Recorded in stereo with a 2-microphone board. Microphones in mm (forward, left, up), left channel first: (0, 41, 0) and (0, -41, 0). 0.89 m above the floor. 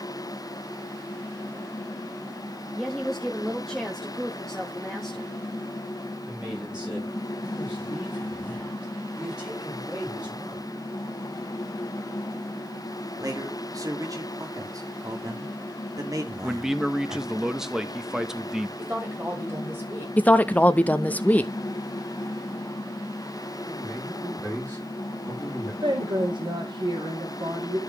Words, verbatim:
Yet he was given little chance to prove himself the master. The maiden said, "Who's leaving now? We've taken away his work." Later, Sir Richard Hawkins called them the Maiden. When Bima reaches the Lotus Lake, he fights with Deep. He thought it could all be done this week. He thought it could all be done this week. Baker's not here in the body of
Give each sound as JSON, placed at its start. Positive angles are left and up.
{"t": 2.8, "sound": "a woman speaking", "side_deg": 0, "distance_m": 1.1}
{"t": 6.2, "sound": "a man speaking", "side_deg": -10, "distance_m": 5.0}
{"t": 13.2, "sound": "a man speaking", "side_deg": -45, "distance_m": 1.9}
{"t": 16.4, "sound": "a man speaking", "side_deg": -5, "distance_m": 0.9}
{"t": 18.8, "sound": "a woman speaking", "side_deg": -25, "distance_m": 4.0}
{"t": 20.2, "sound": "a woman speaking", "side_deg": 20, "distance_m": 0.7}
{"t": 23.7, "sound": "a man speaking", "side_deg": -25, "distance_m": 8.5}
{"t": 25.8, "sound": "a woman speaking", "side_deg": -70, "distance_m": 2.5}